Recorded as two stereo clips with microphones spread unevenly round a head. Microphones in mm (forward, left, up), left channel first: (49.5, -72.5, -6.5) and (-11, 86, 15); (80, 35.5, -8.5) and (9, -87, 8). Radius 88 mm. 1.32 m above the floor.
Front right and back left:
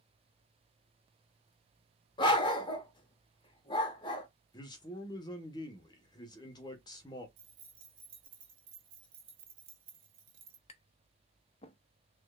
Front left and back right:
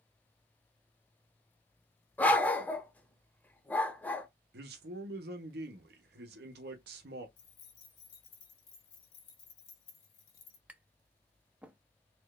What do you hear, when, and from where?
2.2 s a dog barking: 20° right, 1.0 m
4.5 s a man speaking: 135° right, 0.9 m
7.4 s keys jangling: 110° left, 2.5 m
10.7 s tapping: 70° right, 0.6 m